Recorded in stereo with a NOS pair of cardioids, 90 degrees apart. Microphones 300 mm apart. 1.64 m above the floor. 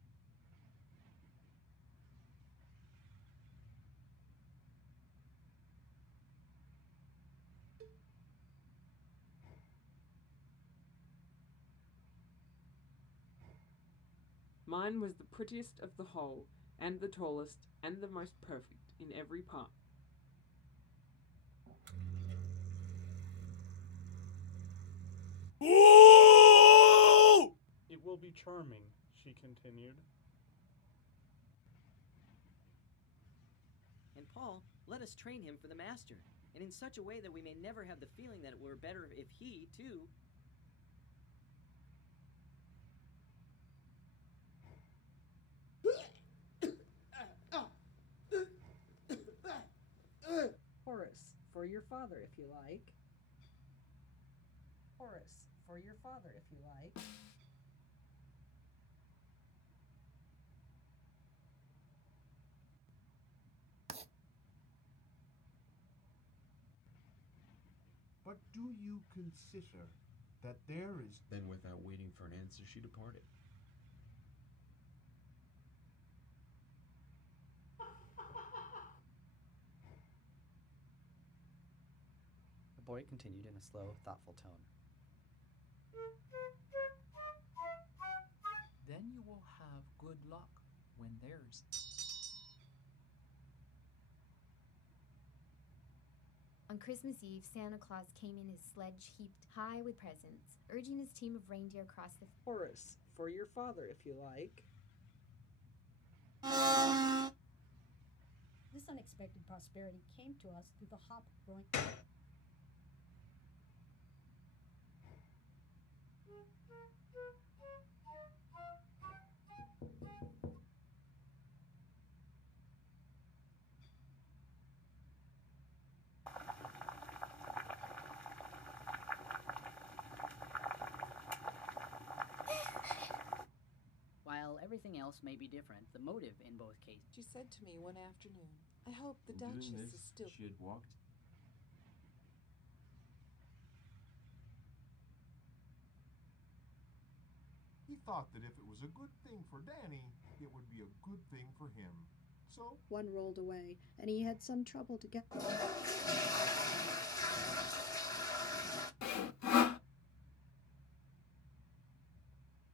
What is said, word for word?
Mine was the prettiest of the whole, and the tallest, and the most perfect in every part. Ooh! It will be charming, she continued. And Paul, let us train him for the master, and in such a way that we may never have the feeling that it were better if he, too, Horace, for your father, if you like. Horace, for your father, if you like. But do you consider that there is... Then without waiting for an answer, she departed. The boy continued in a slow, thoughtful tone. Then you will have good luck when there's... On Christmas Eve, Santa Claus came in his sledge heaped high with presents, urging his team of reindeer across the... Horace, for your father, if you like. This unexpected prosperity came to us through the hop growing... While everything else may be different, the motive in both cases... She said to me one afternoon, I hope the Duchess this, is still... She had walked... He thought that if it was a good thing for Danny, it would be a good thing for him. So... One rolled away, and he had some trouble to get...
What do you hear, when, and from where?
7.8 s a cowbell: 40° right, 0.5 m
14.7 s a woman speaking: 15° left, 0.5 m
21.7 s a microwave: 35° right, 0.5 m
25.6 s a scream: 45° left, 0.7 m
27.9 s a man speaking: 20° left, 0.7 m
34.1 s a man speaking: 40° left, 0.6 m
45.8 s a shout: 35° left, 0.6 m
50.9 s a woman speaking: 70° left, 0.7 m
55.0 s a woman speaking: 10° left, 0.9 m
57.0 s a snare drum: 65° left, 0.6 m
63.9 s writing: 20° right, 0.6 m
68.2 s a man speaking: 10° left, 0.9 m
71.3 s a man speaking: 45° left, 0.8 m
77.8 s laughter: 25° left, 0.7 m
82.8 s a man speaking: straight ahead, 0.6 m
85.9 s a flute: 10° left, 1.0 m
88.8 s a woman speaking: 55° left, 0.8 m
91.7 s a bell: 50° right, 0.5 m
96.7 s a woman speaking: 65° left, 0.8 m
102.5 s a woman speaking: 25° left, 0.6 m
106.4 s a blender: 15° right, 0.7 m
108.7 s a woman speaking: 15° left, 0.9 m
111.7 s a gunshot: 65° left, 0.8 m
116.3 s a flute: 15° left, 1.0 m
119.6 s knocking: 40° left, 0.7 m
126.3 s boiling: 5° left, 0.7 m
132.5 s a gasp: 5° left, 0.7 m
134.2 s a man speaking: 65° left, 0.5 m
137.1 s a woman speaking: 15° left, 0.6 m
139.3 s a man speaking: 70° left, 0.9 m
147.9 s a man speaking: 15° left, 1.0 m
152.9 s a woman speaking: 30° left, 0.6 m
155.3 s a toilet flushing: 10° left, 0.8 m
159.0 s sawing: 60° left, 0.6 m